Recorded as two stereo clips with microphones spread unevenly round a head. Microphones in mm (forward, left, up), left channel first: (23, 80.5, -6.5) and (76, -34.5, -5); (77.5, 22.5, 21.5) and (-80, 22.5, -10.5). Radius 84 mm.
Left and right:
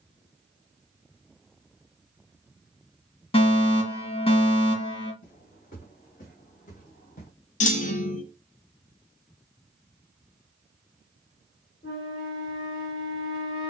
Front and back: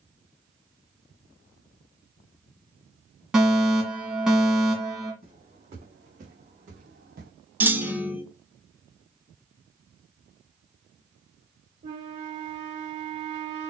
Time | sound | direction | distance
3.3 | a fire alarm | 110° left | 1.8 m
5.2 | footsteps | 125° left | 3 m
7.6 | a clunk | 110° left | 0.7 m
11.8 | a flute | 150° left | 3 m